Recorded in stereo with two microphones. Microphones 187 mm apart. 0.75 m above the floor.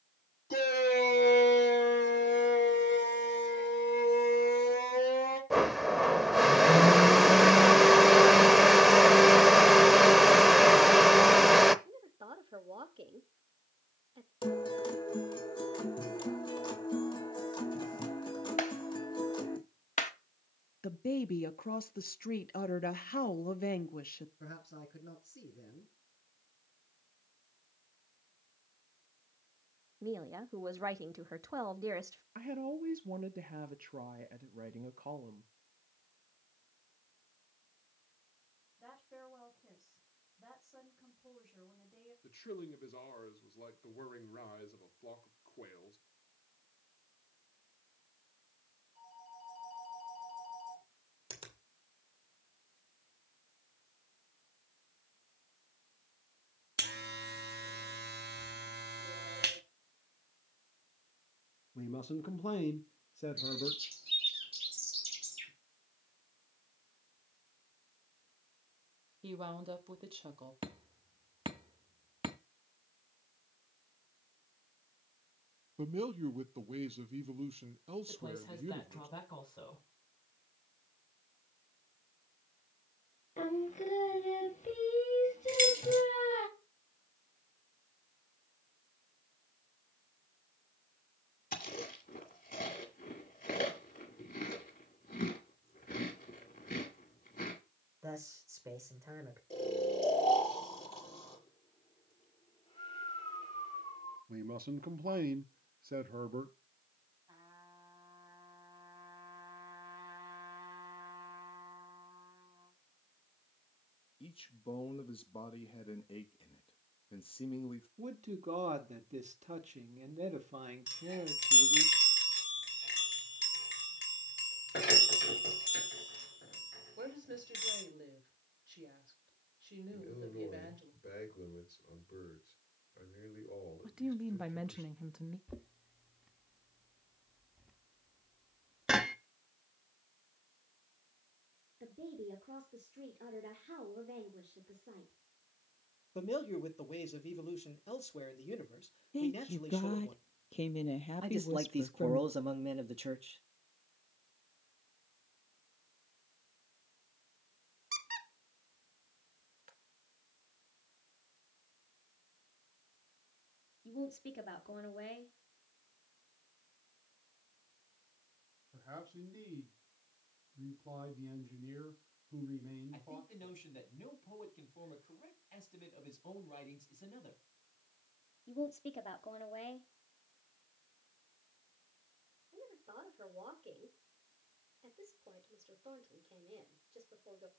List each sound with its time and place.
0.5 s a shout: 55° left (ahead or behind), 1.9 m
5.5 s a blender: centre (ahead or behind), 0.6 m
11.8 s a woman speaking: 25° right (ahead or behind), 1.1 m
14.4 s a guitar: 25° left (ahead or behind), 1.7 m
18.6 s a clap: 40° left (ahead or behind), 1.2 m
20.8 s a woman speaking: 55° left (ahead or behind), 0.6 m
24.4 s a man speaking: 75° left (ahead or behind), 3.5 m
30.0 s a woman speaking: 15° right (ahead or behind), 0.5 m
32.4 s a woman speaking: 50° right (ahead or behind), 0.6 m
38.8 s a woman speaking: centre (ahead or behind), 4 m
42.2 s a man speaking: 60° left (ahead or behind), 1.5 m
49.0 s a phone ringing: 45° right (ahead or behind), 5 m
51.3 s a finger snap: 30° right (ahead or behind), 2 m
56.8 s a buzzer: 65° right (ahead or behind), 0.8 m
61.8 s a man speaking: 35° left (ahead or behind), 0.9 m
63.4 s a bird: 30° right (ahead or behind), 4 m
69.2 s a woman speaking: 30° right (ahead or behind), 1.2 m
70.6 s hammering: 25° right (ahead or behind), 0.7 m
75.8 s a man speaking: 35° right (ahead or behind), 0.7 m
78.1 s a woman speaking: 25° left (ahead or behind), 6 m
83.4 s singing: 40° left (ahead or behind), 1.2 m
85.5 s keys jangling: 50° right (ahead or behind), 3.5 m
91.5 s chewing: 50° left (ahead or behind), 2.0 m
98.0 s a man speaking: 15° right (ahead or behind), 2.5 m
99.5 s snoring: 30° left (ahead or behind), 6.5 m
104.3 s a man speaking: 50° right (ahead or behind), 0.8 m
107.3 s a trumpet: 20° right (ahead or behind), 6.5 m
114.2 s a man speaking: 30° left (ahead or behind), 0.7 m
118.0 s a man speaking: 40° right (ahead or behind), 1.3 m
120.9 s a chime: 75° left (ahead or behind), 3.5 m
127.0 s a woman speaking: 75° right (ahead or behind), 3 m
129.9 s a man speaking: 60° left (ahead or behind), 4.5 m
133.8 s a woman speaking: 5° right (ahead or behind), 0.6 m
135.5 s knocking: 5° right (ahead or behind), 0.9 m
141.8 s a woman speaking: 65° right (ahead or behind), 2.5 m
146.2 s a man speaking: 35° left (ahead or behind), 1.3 m
149.1 s a woman speaking: 35° left (ahead or behind), 0.6 m
151.2 s a man speaking: 35° right (ahead or behind), 0.8 m
157.9 s a squeak: 50° right (ahead or behind), 1.0 m
163.8 s a woman speaking: 65° left (ahead or behind), 2.5 m
168.7 s a man speaking: 20° right (ahead or behind), 5 m
172.9 s a man speaking: 45° left (ahead or behind), 4 m
178.5 s a woman speaking: 35° left (ahead or behind), 1.3 m
182.5 s a woman speaking: 35° right (ahead or behind), 3 m